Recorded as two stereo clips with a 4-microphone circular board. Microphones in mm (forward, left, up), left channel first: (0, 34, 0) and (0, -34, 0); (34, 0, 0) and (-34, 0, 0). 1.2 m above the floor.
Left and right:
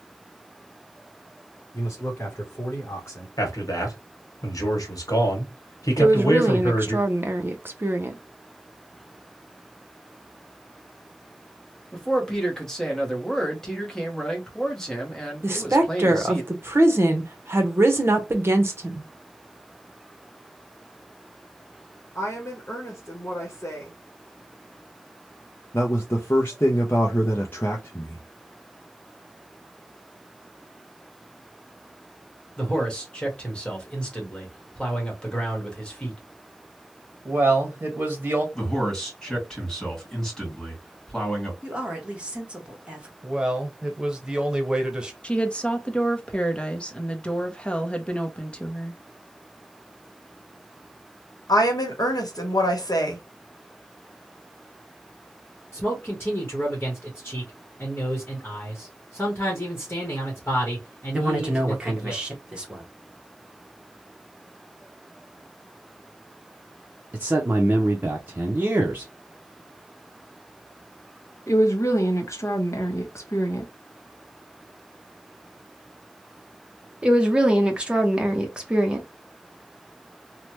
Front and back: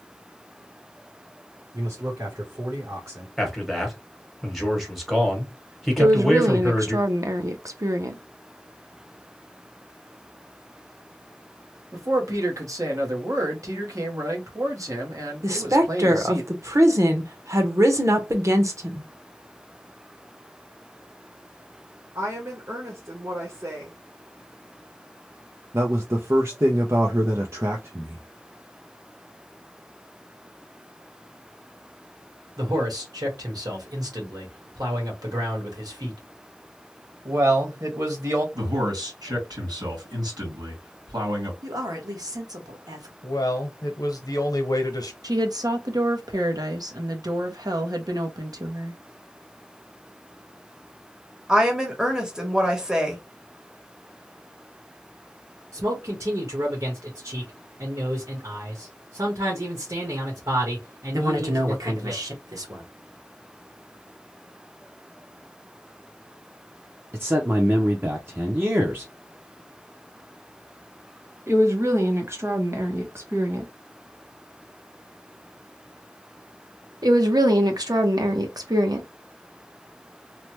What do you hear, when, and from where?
1.7 s a man speaking: 145° left, 1.0 m
3.4 s a man speaking: 90° left, 1.2 m
6.0 s a woman speaking: 145° right, 0.5 m
11.9 s a man speaking: 170° left, 1.0 m
15.4 s a woman speaking: 140° right, 0.9 m
22.1 s a woman speaking: 145° left, 1.1 m
25.7 s a man speaking: 145° left, 0.5 m
32.6 s a man speaking: 165° left, 1.4 m
37.2 s a man speaking: 150° right, 1.8 m
38.5 s a man speaking: 175° left, 2 m
41.6 s a woman speaking: 160° right, 1.2 m
43.2 s a man speaking: 10° right, 0.9 m
45.2 s a woman speaking: 165° left, 0.7 m
51.5 s a woman speaking: 100° left, 1.0 m
55.7 s a man speaking: 155° left, 1.1 m
61.1 s a man speaking: 165° right, 1.2 m
67.1 s a man speaking: 135° right, 0.6 m
71.5 s a woman speaking: 135° left, 1.1 m
77.0 s a woman speaking: 165° right, 0.8 m